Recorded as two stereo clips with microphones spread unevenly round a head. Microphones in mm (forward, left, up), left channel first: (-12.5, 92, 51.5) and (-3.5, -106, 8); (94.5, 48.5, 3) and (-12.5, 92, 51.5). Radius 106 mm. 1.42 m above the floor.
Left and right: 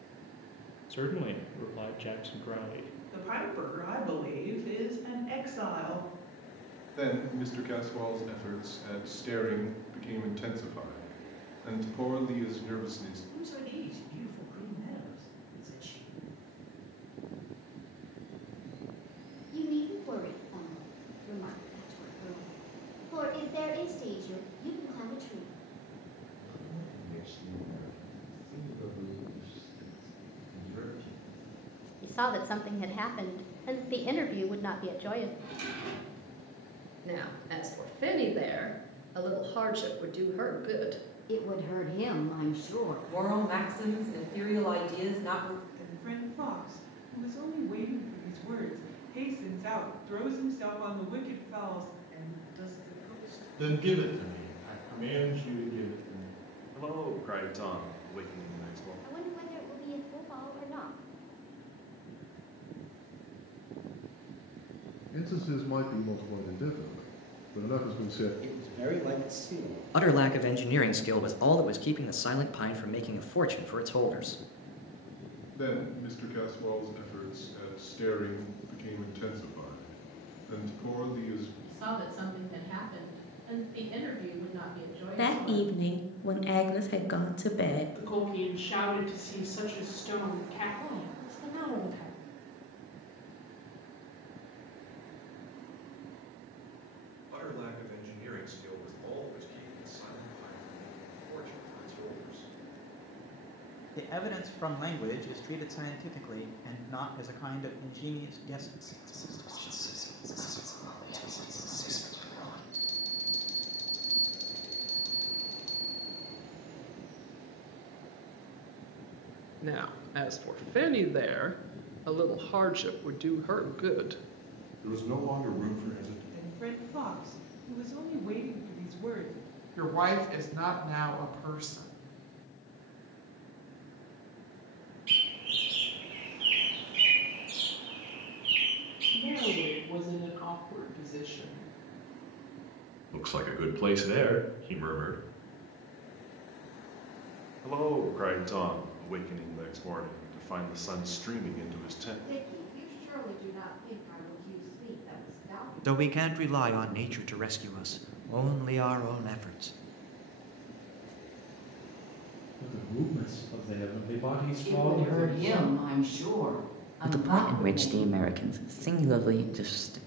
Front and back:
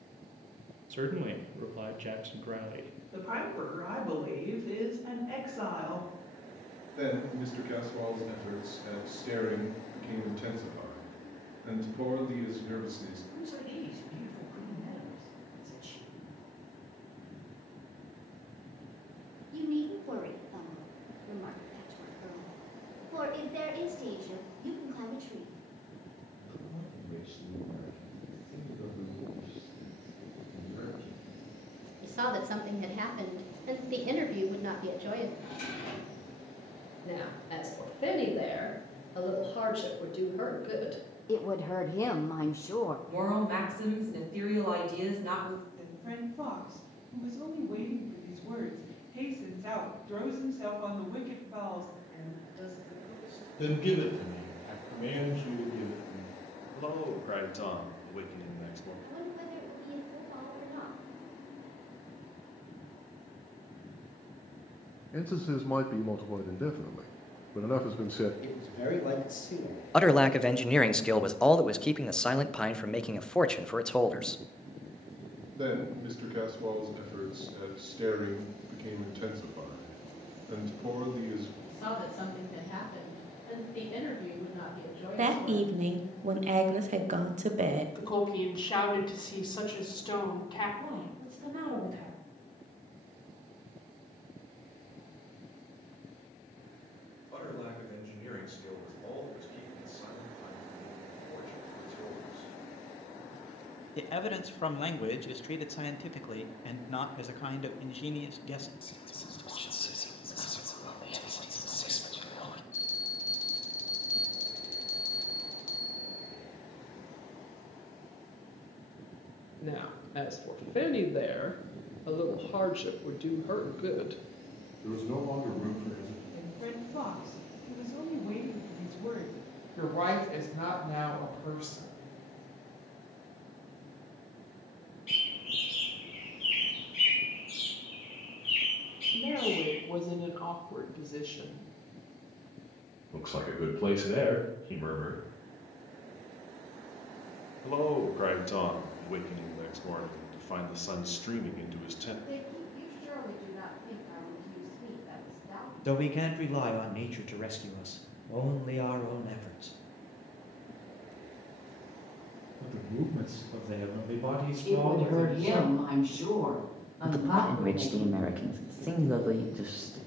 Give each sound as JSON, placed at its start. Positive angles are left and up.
{"t": 0.9, "sound": "a man speaking", "azimuth_deg": 155, "distance_m": 0.9}
{"t": 3.1, "sound": "a woman speaking", "azimuth_deg": -125, "distance_m": 3.0}
{"t": 7.0, "sound": "a man speaking", "azimuth_deg": -175, "distance_m": 1.9}
{"t": 13.3, "sound": "a man speaking", "azimuth_deg": -125, "distance_m": 4.0}
{"t": 19.5, "sound": "a woman speaking", "azimuth_deg": 170, "distance_m": 3.0}
{"t": 26.4, "sound": "a man speaking", "azimuth_deg": -75, "distance_m": 2.5}
{"t": 32.0, "sound": "a woman speaking", "azimuth_deg": 175, "distance_m": 0.8}
{"t": 35.4, "sound": "a drawer", "azimuth_deg": -65, "distance_m": 2.5}
{"t": 37.0, "sound": "a woman speaking", "azimuth_deg": -60, "distance_m": 1.4}
{"t": 41.3, "sound": "a woman speaking", "azimuth_deg": 50, "distance_m": 0.5}
{"t": 43.1, "sound": "a woman speaking", "azimuth_deg": 175, "distance_m": 3.5}
{"t": 45.8, "sound": "a woman speaking", "azimuth_deg": -125, "distance_m": 2.5}
{"t": 52.1, "sound": "a man speaking", "azimuth_deg": -110, "distance_m": 3.0}
{"t": 53.6, "sound": "a man speaking", "azimuth_deg": -60, "distance_m": 4.0}
{"t": 56.8, "sound": "a man speaking", "azimuth_deg": 5, "distance_m": 1.2}
{"t": 59.0, "sound": "a woman speaking", "azimuth_deg": 175, "distance_m": 1.2}
{"t": 65.1, "sound": "a man speaking", "azimuth_deg": 50, "distance_m": 0.6}
{"t": 68.4, "sound": "a man speaking", "azimuth_deg": -30, "distance_m": 1.3}
{"t": 69.9, "sound": "a man speaking", "azimuth_deg": 65, "distance_m": 0.6}
{"t": 75.6, "sound": "a man speaking", "azimuth_deg": 110, "distance_m": 1.9}
{"t": 81.6, "sound": "a woman speaking", "azimuth_deg": -65, "distance_m": 3.0}
{"t": 85.2, "sound": "a woman speaking", "azimuth_deg": 135, "distance_m": 0.9}
{"t": 88.0, "sound": "a woman speaking", "azimuth_deg": 35, "distance_m": 2.0}
{"t": 90.8, "sound": "a woman speaking", "azimuth_deg": -160, "distance_m": 3.5}
{"t": 97.3, "sound": "a man speaking", "azimuth_deg": -85, "distance_m": 3.0}
{"t": 104.0, "sound": "a man speaking", "azimuth_deg": 20, "distance_m": 0.7}
{"t": 108.8, "sound": "whispering", "azimuth_deg": 20, "distance_m": 0.9}
{"t": 112.7, "sound": "a bell", "azimuth_deg": -30, "distance_m": 0.9}
{"t": 119.6, "sound": "a woman speaking", "azimuth_deg": -65, "distance_m": 0.6}
{"t": 124.8, "sound": "a man speaking", "azimuth_deg": -95, "distance_m": 1.6}
{"t": 126.3, "sound": "a woman speaking", "azimuth_deg": -50, "distance_m": 2.0}
{"t": 129.8, "sound": "a woman speaking", "azimuth_deg": -80, "distance_m": 1.5}
{"t": 135.1, "sound": "a bird", "azimuth_deg": -70, "distance_m": 1.7}
{"t": 139.1, "sound": "a woman speaking", "azimuth_deg": 30, "distance_m": 1.2}
{"t": 143.1, "sound": "a man speaking", "azimuth_deg": -100, "distance_m": 1.1}
{"t": 147.6, "sound": "a man speaking", "azimuth_deg": 5, "distance_m": 1.2}
{"t": 152.2, "sound": "a woman speaking", "azimuth_deg": -105, "distance_m": 2.5}
{"t": 155.8, "sound": "a man speaking", "azimuth_deg": -75, "distance_m": 0.6}
{"t": 162.6, "sound": "a man speaking", "azimuth_deg": 150, "distance_m": 1.0}
{"t": 164.7, "sound": "a woman speaking", "azimuth_deg": -100, "distance_m": 4.5}
{"t": 167.0, "sound": "a man speaking", "azimuth_deg": -110, "distance_m": 0.7}